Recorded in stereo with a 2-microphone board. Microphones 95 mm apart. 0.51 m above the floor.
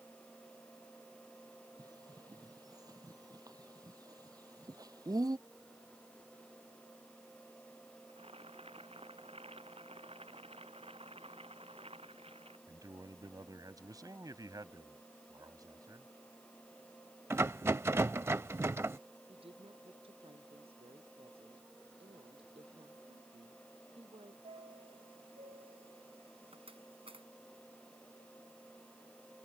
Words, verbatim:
Ooh. There would have been other heads missing if he had been. Charles answered. He did not look to find things very pleasant, and if not happy, he was.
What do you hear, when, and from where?
1.8 s a bird: 40° right (ahead or behind)
8.1 s boiling: 90° right
12.7 s a man speaking: 40° right (ahead or behind)
17.3 s a rattle: 25° right (ahead or behind)
19.3 s a woman speaking: 70° right (ahead or behind)
24.4 s a chime: 80° right